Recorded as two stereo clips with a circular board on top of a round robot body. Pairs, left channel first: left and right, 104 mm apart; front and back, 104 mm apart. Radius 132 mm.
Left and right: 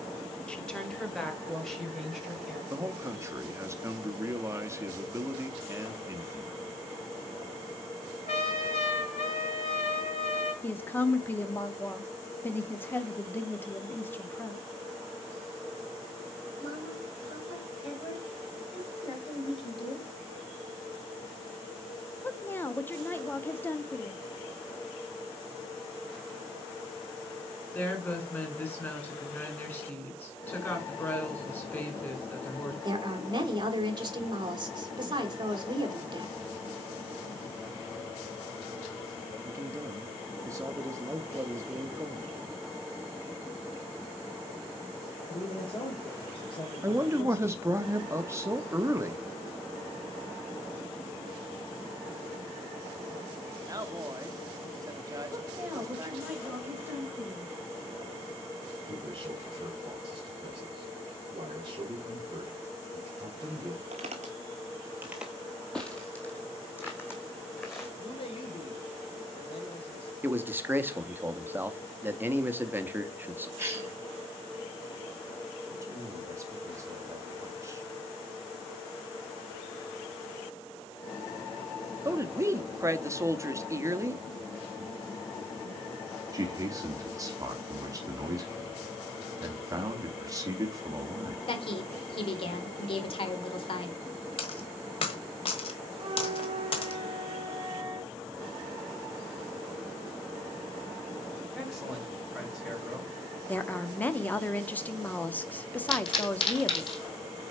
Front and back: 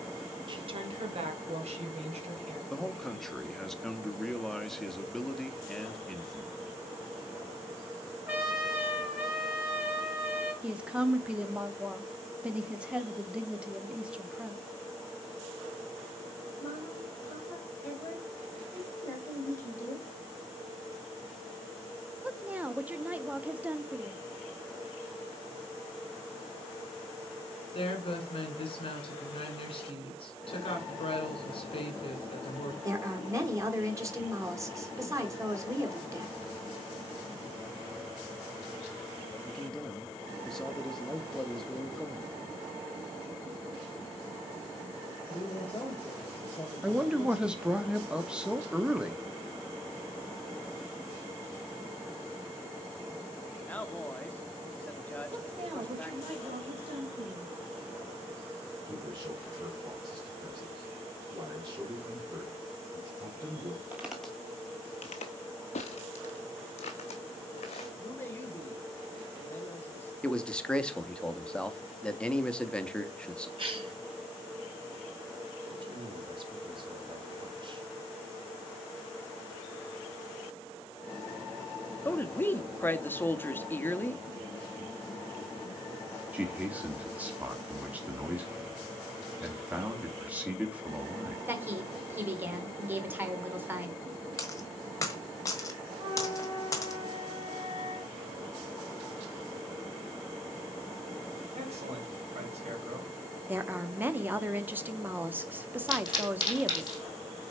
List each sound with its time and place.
0.5 s a woman speaking: 165° left, 1.1 m; by 2.6 s straight behind, 3.5 m
2.7 s a man speaking: 80° right, 1.0 m
8.3 s a trumpet: 100° left, 2.5 m
10.6 s a woman speaking: 120° left, 1.0 m
16.6 s a woman speaking: 60° left, 3 m
22.2 s a woman speaking: 125° left, 0.8 m
27.7 s a woman speaking: 20° left, 2.5 m
32.8 s a woman speaking: 125° right, 1.9 m
39.4 s a man speaking: 75° right, 0.8 m
45.3 s a man speaking: 70° left, 1.8 m
46.8 s a man speaking: 110° right, 0.7 m
53.6 s a man speaking: 65° right, 1.0 m
55.3 s a woman speaking: 160° right, 2.5 m
58.9 s a man speaking: 130° right, 2 m
63.9 s footsteps: 105° right, 0.6 m; by 67.9 s 20° left, 1.8 m
68.0 s a man speaking: 70° left, 1.7 m
70.2 s a man speaking: 65° right, 1.0 m
73.6 s a cough: 155° right, 2.5 m
75.7 s a man speaking: 150° right, 1.9 m
82.0 s a woman speaking: 55° right, 0.8 m
86.3 s a man speaking: 115° right, 1.2 m
91.5 s a woman speaking: 110° left, 1.6 m
94.4 s a dropped coin: 60° left, 1.4 m
95.9 s a flute: 135° right, 1.5 m
101.5 s a man speaking: 170° left, 4 m
103.5 s a woman speaking: 140° left, 0.9 m
105.9 s a pop: 50° left, 3 m